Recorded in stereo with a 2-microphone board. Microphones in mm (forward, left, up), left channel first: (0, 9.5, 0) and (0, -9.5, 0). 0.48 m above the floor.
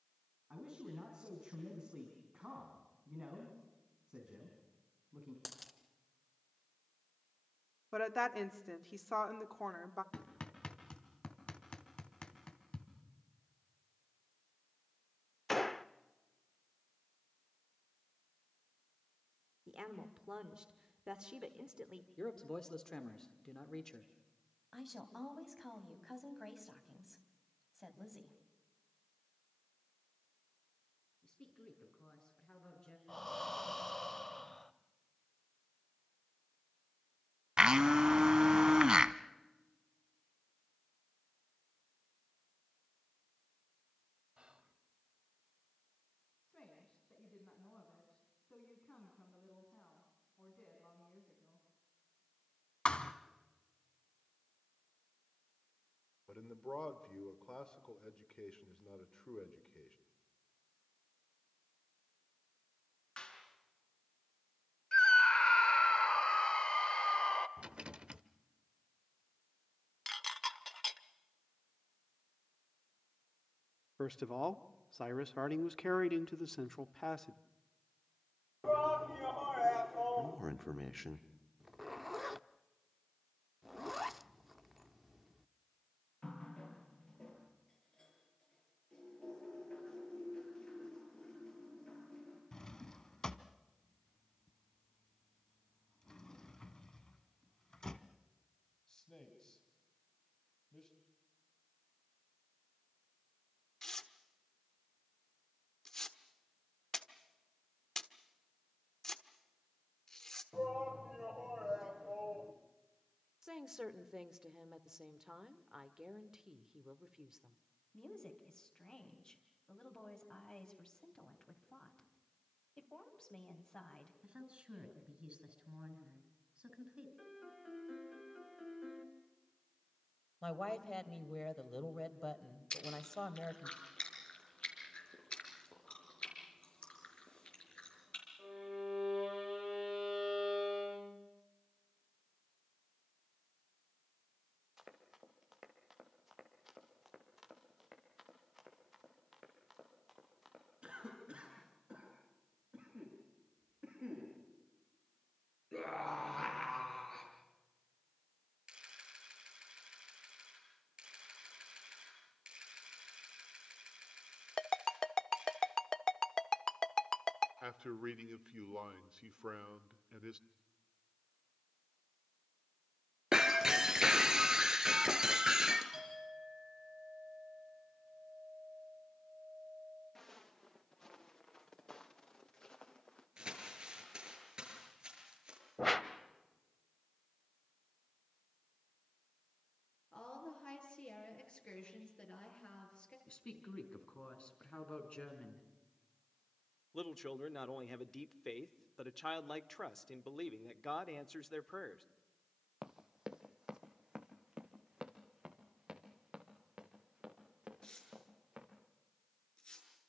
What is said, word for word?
"I wish you were not so tremendously calm, you know," said Jim, looking But at that instant he saw in the corner by The animal plunged. Bathsheba instantly Europe's voiceless tremors do not reach her. "I shall always call you Cousin Greystockings," said Lizzie. You speak Greek, of course, but how about Jeff? Strange that you did not know of it, though you come from the little town, or did long years ago. But in the broad view, a classical education is not a true education. First of all, Cyrus Harding was carried into the central passage. For more information. Snakes. Mister Saying certain things to him at the same time, I guarantee he will refuse them. Music is strange. The little boy's eyes were scintillant with thought. It warms me inside. I felt sure it would be useless to warn her, so completely. My wife had me wear the little red button, but when I saw American... After reading a few lines, he frowned, and his All the High Sierra excursions that I have scheduled. You speak Greek, of course, but how about German? Little children not only have a deep faith, but a childlike trust in believing that God answers their prayers.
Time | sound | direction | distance
0.5 | a man speaking | 50° right (ahead or behind) | 5 m
5.5 | a dropped coin | 5° left (ahead or behind) | 1.5 m
7.9 | a woman speaking | 5° left (ahead or behind) | 1.1 m
10.1 | hammering | 70° left (ahead or behind) | 3.5 m
15.5 | a gunshot | 20° left (ahead or behind) | 0.6 m
19.7 | a woman speaking | 45° right (ahead or behind) | 1.6 m
22.2 | a man speaking | 40° left (ahead or behind) | 1.5 m
24.7 | a woman speaking | 10° right (ahead or behind) | 4 m
31.2 | a woman speaking | 80° left | 5 m
33.1 | breathing | 25° left (ahead or behind) | 0.9 m
37.6 | a blender | 55° right (ahead or behind) | 0.8 m
44.4 | whispering | 65° right (ahead or behind) | 2.5 m
46.4 | a woman speaking | 75° left (ahead or behind) | 5 m
52.9 | a thud | 65° left (ahead or behind) | 1.4 m
56.3 | a man speaking | 50° left (ahead or behind) | 1.9 m
63.2 | a clap | 65° left (ahead or behind) | 6 m
64.9 | a scream | 55° left (ahead or behind) | 1.5 m
67.6 | a rattle | 65° right (ahead or behind) | 0.7 m
70.1 | dishes clattering | 5° left (ahead or behind) | 0.7 m
74.0 | a man speaking | 25° left (ahead or behind) | 0.7 m
78.6 | a shout | 5° left (ahead or behind) | 1.1 m
80.2 | a man speaking | centre (ahead or behind) | 1.2 m
81.6 | a zipper | centre (ahead or behind) | 0.5 m
86.2 | a running tap | 45° left (ahead or behind) | 6.5 m
92.5 | a drawer | 30° left (ahead or behind) | 1.0 m
98.9 | a man speaking | 30° left (ahead or behind) | 3.5 m
103.8 | tearing paper | 30° left (ahead or behind) | 1.3 m
110.5 | a shout | 40° right (ahead or behind) | 2 m
113.4 | a woman speaking | 25° right (ahead or behind) | 1.5 m
117.9 | a woman speaking | 60° left (ahead or behind) | 3.5 m
124.2 | a woman speaking | 70° right (ahead or behind) | 5.5 m
127.2 | a piano | centre (ahead or behind) | 2.5 m
130.4 | a woman speaking | 35° left (ahead or behind) | 2 m
132.7 | chewing | 70° left (ahead or behind) | 5.5 m
138.4 | a violin | 25° right (ahead or behind) | 9.5 m
144.8 | running footsteps | 30° right (ahead or behind) | 3.5 m
150.8 | a cough | 80° right | 7.5 m
155.7 | a scream | 20° left (ahead or behind) | 9 m
158.7 | a camera shutter | 55° right (ahead or behind) | 10 m
164.6 | a ringtone | 45° left (ahead or behind) | 0.7 m
167.6 | a man speaking | 45° right (ahead or behind) | 1.0 m
173.3 | breaking glass | 45° right (ahead or behind) | 1.9 m
175.9 | a clink | 30° right (ahead or behind) | 10 m
180.2 | footsteps | 30° left (ahead or behind) | 2.5 m
183.4 | crumpling | 60° right (ahead or behind) | 8.5 m
185.8 | a whoosh | 15° left (ahead or behind) | 1.2 m
190.1 | a woman speaking | 80° left | 7.5 m
193.3 | a woman speaking | 80° left | 4.5 m
196.9 | a man speaking | 20° left (ahead or behind) | 0.9 m
202.8 | running footsteps | 40° right (ahead or behind) | 1.1 m
207.8 | tearing paper | 50° left (ahead or behind) | 8 m